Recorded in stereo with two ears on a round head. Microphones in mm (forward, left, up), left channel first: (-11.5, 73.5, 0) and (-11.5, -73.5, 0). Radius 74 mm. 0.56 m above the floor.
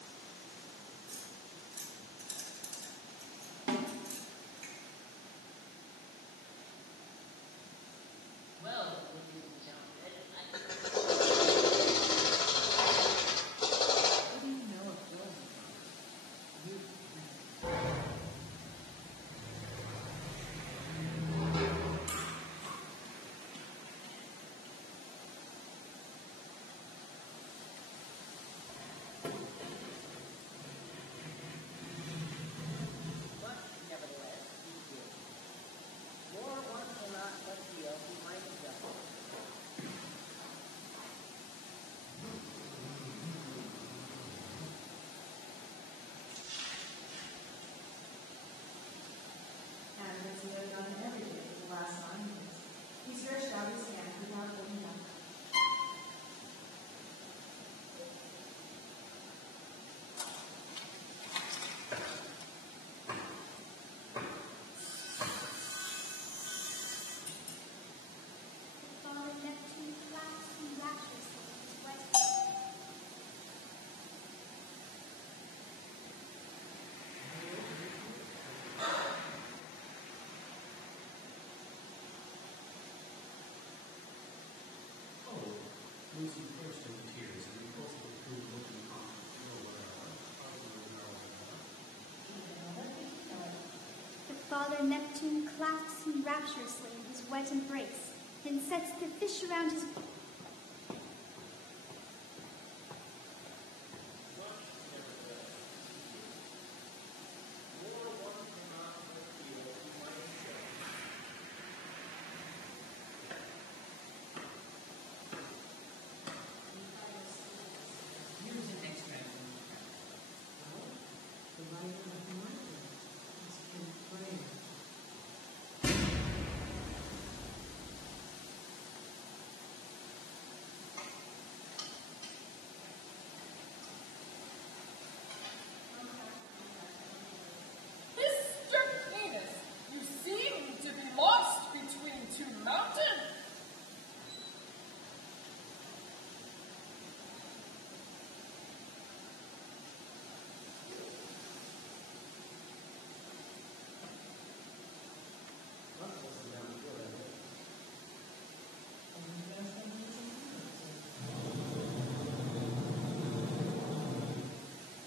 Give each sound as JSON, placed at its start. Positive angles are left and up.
{"t": 1.1, "sound": "tapping", "side_deg": -75, "distance_m": 2.5}
{"t": 3.7, "sound": "a snare drum", "side_deg": -70, "distance_m": 1.3}
{"t": 8.6, "sound": "laughter", "side_deg": -15, "distance_m": 3.0}
{"t": 10.5, "sound": "a drill", "side_deg": 25, "distance_m": 0.7}
{"t": 14.3, "sound": "a woman speaking", "side_deg": -35, "distance_m": 0.8}
{"t": 17.6, "sound": "a sliding door", "side_deg": -30, "distance_m": 1.7}
{"t": 22.1, "sound": "chewing", "side_deg": -35, "distance_m": 4.5}
{"t": 28.7, "sound": "cutlery clinking", "side_deg": -5, "distance_m": 1.3}
{"t": 33.4, "sound": "a man speaking", "side_deg": 20, "distance_m": 1.0}
{"t": 38.8, "sound": "footsteps", "side_deg": -55, "distance_m": 4.5}
{"t": 42.0, "sound": "a zipper", "side_deg": 15, "distance_m": 2.5}
{"t": 46.2, "sound": "a splash", "side_deg": -75, "distance_m": 1.5}
{"t": 50.0, "sound": "a woman speaking", "side_deg": -30, "distance_m": 2.5}
{"t": 55.5, "sound": "a violin", "side_deg": 40, "distance_m": 1.5}
{"t": 58.0, "sound": "a cowbell", "side_deg": -15, "distance_m": 0.6}
{"t": 60.2, "sound": "knocking", "side_deg": 25, "distance_m": 0.7}
{"t": 61.9, "sound": "chopping", "side_deg": -20, "distance_m": 2.5}
{"t": 64.7, "sound": "sawing", "side_deg": -75, "distance_m": 4.5}
{"t": 67.3, "sound": "a clunk", "side_deg": 20, "distance_m": 1.0}
{"t": 68.8, "sound": "a woman speaking", "side_deg": 20, "distance_m": 1.5}
{"t": 72.1, "sound": "a bell", "side_deg": 35, "distance_m": 0.8}
{"t": 77.2, "sound": "a man speaking", "side_deg": -75, "distance_m": 4.0}
{"t": 78.8, "sound": "breathing", "side_deg": -30, "distance_m": 1.9}
{"t": 85.2, "sound": "a man speaking", "side_deg": 0, "distance_m": 2.5}
{"t": 89.2, "sound": "a man speaking", "side_deg": -40, "distance_m": 1.5}
{"t": 92.2, "sound": "a woman speaking", "side_deg": -10, "distance_m": 3.5}
{"t": 94.3, "sound": "a woman speaking", "side_deg": 5, "distance_m": 0.8}
{"t": 100.0, "sound": "footsteps", "side_deg": -30, "distance_m": 1.4}
{"t": 104.3, "sound": "a man speaking", "side_deg": -45, "distance_m": 1.6}
{"t": 110.8, "sound": "a rattle", "side_deg": -40, "distance_m": 2.0}
{"t": 113.3, "sound": "chopping", "side_deg": -40, "distance_m": 1.6}
{"t": 116.6, "sound": "a woman speaking", "side_deg": -40, "distance_m": 4.5}
{"t": 118.4, "sound": "a man speaking", "side_deg": -70, "distance_m": 2.5}
{"t": 120.6, "sound": "a woman speaking", "side_deg": -20, "distance_m": 1.2}
{"t": 125.8, "sound": "an explosion", "side_deg": 10, "distance_m": 1.0}
{"t": 131.0, "sound": "keys jangling", "side_deg": -20, "distance_m": 1.5}
{"t": 135.9, "sound": "a woman speaking", "side_deg": -40, "distance_m": 3.0}
{"t": 138.2, "sound": "a shout", "side_deg": -30, "distance_m": 0.7}
{"t": 144.2, "sound": "a squeak", "side_deg": -45, "distance_m": 3.0}
{"t": 150.9, "sound": "a whoosh", "side_deg": -65, "distance_m": 4.0}
{"t": 154.0, "sound": "a snare drum", "side_deg": 30, "distance_m": 1.3}
{"t": 156.0, "sound": "a man speaking", "side_deg": 25, "distance_m": 1.6}
{"t": 159.1, "sound": "a woman speaking", "side_deg": -40, "distance_m": 2.5}
{"t": 161.2, "sound": "breathing", "side_deg": 0, "distance_m": 2.5}